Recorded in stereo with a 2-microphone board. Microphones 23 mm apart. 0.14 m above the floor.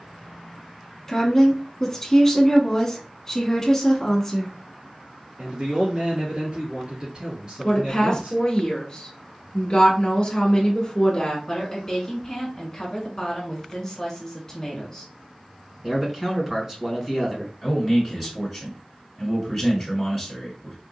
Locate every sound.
1.1 s a woman speaking: 20° left (ahead or behind), 1.0 m
5.4 s a man speaking: 35° right (ahead or behind), 2 m
7.7 s a woman speaking: 25° left (ahead or behind), 1.1 m
11.5 s a woman speaking: 25° left (ahead or behind), 1.7 m
15.8 s a man speaking: 15° right (ahead or behind), 1.5 m
17.6 s a man speaking: 5° right (ahead or behind), 1.4 m